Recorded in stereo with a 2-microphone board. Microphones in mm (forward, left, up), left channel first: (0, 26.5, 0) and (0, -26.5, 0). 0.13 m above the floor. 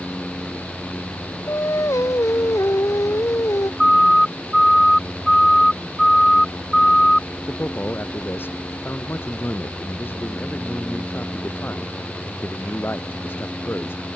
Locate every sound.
1.5 s singing: 80° left
3.8 s a siren: centre (ahead or behind); by 7.3 s 10° left (ahead or behind)
7.5 s a man speaking: 45° left (ahead or behind)